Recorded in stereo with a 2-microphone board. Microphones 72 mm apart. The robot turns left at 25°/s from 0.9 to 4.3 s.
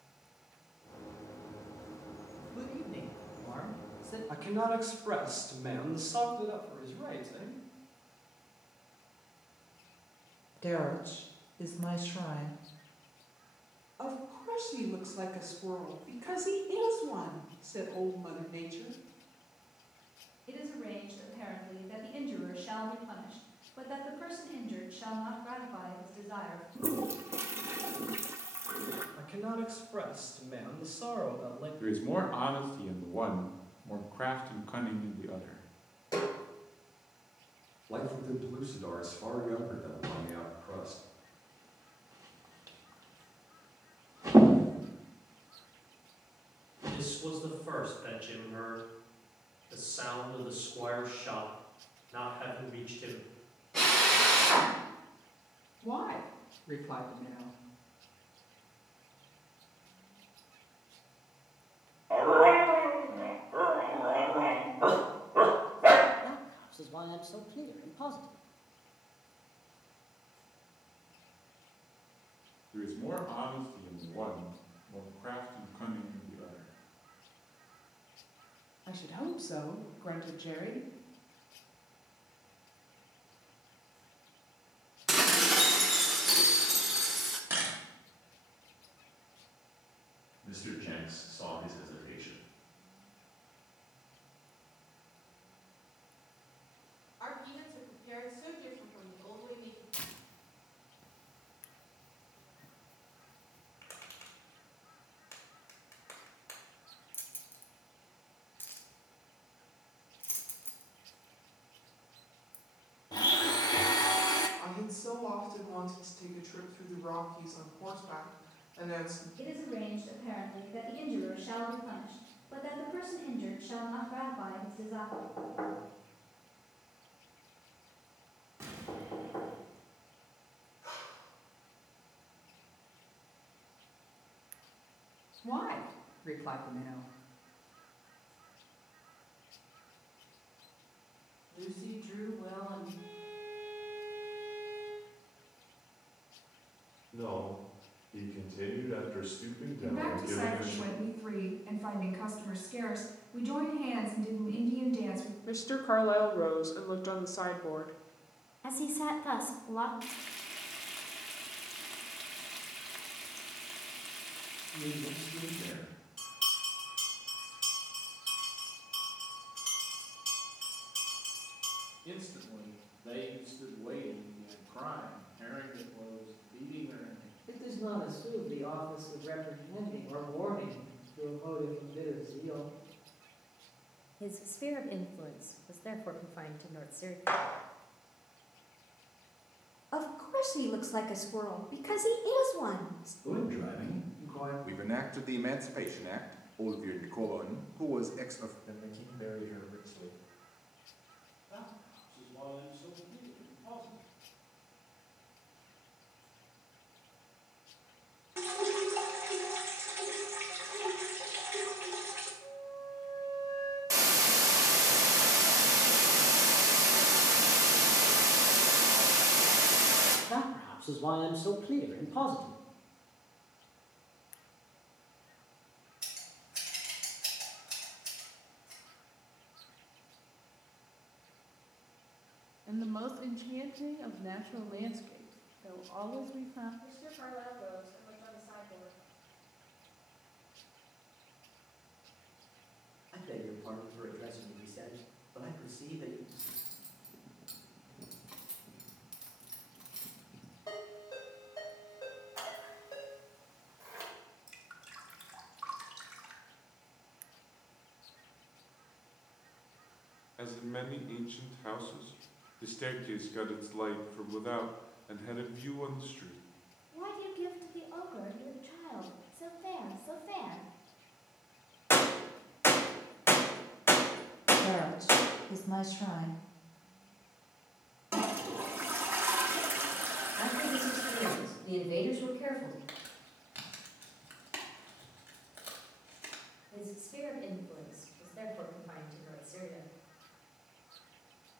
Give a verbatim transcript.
Good evening, Marm. Sit. I cannot express to man the soft enough for his rights, eh? Darroch is my shrine. Of course he looks like a squirrel, because he is one, said Old Mother Nature. It is arranged, apparently, that the injurer shall be punished, but that the person injured shall not gratify his desire. I cannot express to man the sorrow that like... There is more honesty in the one, more craft and cunning in the other. Life within Pellucidar is far younger than upon the outer crust. This was the first that Jim heard, the sound of the squire's shot not having reached him. Why? Replied the minnow. This is why I'm so clear and positive. There is more honesty in the one, more craft and cunning in the other. I should hope so, grunted Jerry. Mister Jenks saw his hesitation. Arguments are prepared so different from the old way we... I had so often wanted to take a trip through the Rockies on horseback, and as... It is arranged, apparently, that the injurer shall be punished, but that the person injured shall not gratify his desire. Why? Replied the minnow. Lucy drew well and... No, he continued after stooping down. Back to Cypher twenty-three and finding customers scarce, we joined hands and did an Indian dance with... Mister Carlyle rose and looked on the sideboard. As he sat thus, locked... There. Instantly, they who stood waiting began crying, hearing it was beating their enemy. It does not assume the office of reprehending or warning to a motive of bitter zeal. His sphere of influence was therefore confined to North Syracuse. Of course he looks like a squirrel, because he is one. Good driving. We've enacted the Emancipation Act. Olivier de Colon, who was ex of the King buried her richly. Ah, this is why I'm so clear and positive. That perhaps is why I'm so clear and positive. In the most enchanting of natural landscapes, there will always be found. Mister Carlyle rose and looked on the sideboard. I beg your pardon for addressing you, he said, but I perceive that you... As in many ancient houses, the staircase got its light from without and had a view on the street. Why do you give to the ogre your child, so fair, so fair? Darroch is my shrine. After this experience, the invaders were careful. His sphere of influence was therefore confined to North Syria.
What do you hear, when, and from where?
2.5 s a man speaking: straight behind, 1.5 m; by 4.2 s 140° left, 1.5 m
4.3 s a man speaking: 50° right (ahead or behind), 1.2 m
6.4 s a man speaking: 60° right (ahead or behind), 1.3 m
10.6 s a woman speaking: 35° left (ahead or behind), 0.8 m
14.0 s a woman speaking: 40° right (ahead or behind), 1.5 m
20.5 s a woman speaking: 15° right (ahead or behind), 1.7 m
26.8 s a toilet flushing: 40° right (ahead or behind), 0.5 m
29.2 s a man speaking: 30° right (ahead or behind), 1.0 m
31.8 s a man speaking: 20° left (ahead or behind), 1.0 m
36.1 s a snare drum: 75° left (ahead or behind), 3 m
37.9 s a man speaking: 5° right (ahead or behind), 2 m
40.0 s a whoosh: 50° right (ahead or behind), 0.8 m
46.9 s a man speaking: 20° right (ahead or behind), 2.5 m
53.7 s a drill: 5° left (ahead or behind), 2.5 m
55.8 s a woman speaking: 70° left (ahead or behind), 0.9 m
62.1 s a dog barking: 30° right (ahead or behind), 1.3 m
66.2 s a man speaking: 60° left (ahead or behind), 0.7 m
72.7 s a man speaking: 30° left (ahead or behind), 1.7 m
78.9 s a woman speaking: 70° left (ahead or behind), 1.1 m
85.1 s dishes clattering: 5° right (ahead or behind), 0.7 m
87.5 s a camera shutter: 30° right (ahead or behind), 1.5 m
90.4 s a man speaking: 70° left (ahead or behind), 3 m
97.2 s a woman speaking: 65° left (ahead or behind), 3 m
99.9 s tearing paper: 15° left (ahead or behind), 0.5 m
103.8 s tapping: 40° left (ahead or behind), 1.6 m
107.1 s keys jangling: 30° left (ahead or behind), 0.7 m
113.1 s a blender: 65° left (ahead or behind), 0.6 m
114.6 s a woman speaking: 65° left (ahead or behind), 1.7 m
119.4 s a woman speaking: 25° left (ahead or behind), 1.5 m
125.1 s knocking: 50° left (ahead or behind), 2.5 m
128.6 s an explosion: 40° right (ahead or behind), 1.1 m
130.8 s breathing: 45° left (ahead or behind), 1.5 m
135.4 s a woman speaking: 40° left (ahead or behind), 1.2 m
141.5 s a woman speaking: 75° left (ahead or behind), 2.5 m
143.0 s a violin: 30° right (ahead or behind), 0.5 m
147.1 s a man speaking: 30° left (ahead or behind), 3.5 m
149.8 s a woman speaking: 5° right (ahead or behind), 3 m
155.5 s a woman speaking: 50° left (ahead or behind), 0.6 m
158.6 s a woman speaking: 25° left (ahead or behind), 0.8 m
160.0 s frying: 5° right (ahead or behind), 0.6 m
164.7 s a man speaking: 65° left (ahead or behind), 1.9 m
166.2 s a bell: 10° left (ahead or behind), 3 m
172.1 s a man speaking: 30° right (ahead or behind), 1.3 m
177.5 s a man speaking: 40° left (ahead or behind), 3 m
184.2 s a woman speaking: 30° left (ahead or behind), 0.7 m
187.3 s a gunshot: 30° left (ahead or behind), 0.6 m
189.9 s a woman speaking: 50° left (ahead or behind), 0.9 m
193.2 s a man speaking: 35° left (ahead or behind), 3.5 m
194.6 s a man speaking: 45° right (ahead or behind), 0.7 m
198.7 s a man speaking: 60° left (ahead or behind), 1.3 m
201.5 s a man speaking: 45° left (ahead or behind), 3.5 m
208.4 s dripping: 35° right (ahead or behind), 0.8 m
212.4 s a flute: 80° left, 1.8 m
213.9 s a hiss: 50° right (ahead or behind), 1.1 m
220.3 s a man speaking: 40° left (ahead or behind), 0.7 m
226.0 s scissors: 10° right (ahead or behind), 2.5 m
232.7 s a woman speaking: 50° right (ahead or behind), 0.7 m
236.8 s a woman speaking: 55° left (ahead or behind), 3 m
243.1 s a man speaking: 30° right (ahead or behind), 2 m
246.3 s cutlery clinking: 10° right (ahead or behind), 0.9 m
250.7 s a ringtone: 65° left (ahead or behind), 3.5 m
252.4 s scissors: 45° right (ahead or behind), 1.7 m
254.5 s dripping: 15° right (ahead or behind), 1.3 m
260.4 s a man speaking: 20° left (ahead or behind), 0.8 m
266.9 s a woman speaking: 30° left (ahead or behind), 1.4 m
271.9 s a gunshot: 35° left (ahead or behind), 0.6 m
274.6 s a woman speaking: 55° left (ahead or behind), 1.0 m
278.1 s a toilet flushing: 30° right (ahead or behind), 0.6 m
280.4 s a woman speaking: 70° left (ahead or behind), 3.5 m
282.9 s crumpling: 30° right (ahead or behind), 1.2 m
286.7 s a woman speaking: 10° right (ahead or behind), 3 m